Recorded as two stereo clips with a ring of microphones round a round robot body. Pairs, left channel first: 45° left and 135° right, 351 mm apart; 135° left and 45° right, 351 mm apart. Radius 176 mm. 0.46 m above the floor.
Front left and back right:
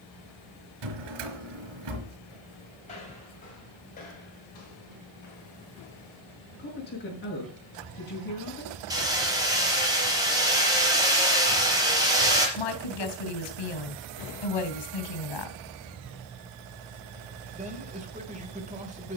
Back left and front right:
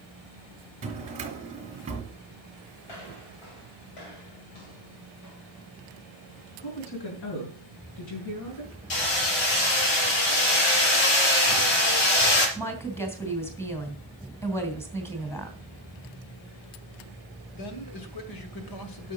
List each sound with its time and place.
0.8 s a drawer: 115° right, 3 m
2.8 s footsteps: 115° left, 6.5 m; by 5.5 s 105° left, 7.5 m
6.6 s a woman speaking: 105° left, 6 m
8.9 s hammering: 145° left, 4.5 m
12.6 s a woman speaking: 50° left, 2.5 m
17.6 s a man speaking: 155° left, 2 m